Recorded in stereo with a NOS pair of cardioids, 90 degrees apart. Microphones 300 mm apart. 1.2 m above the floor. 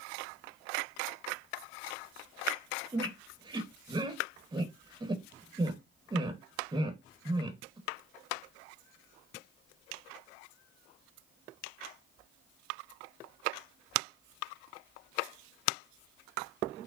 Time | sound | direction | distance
2.9 | a squeak | 15° right | 1.0 m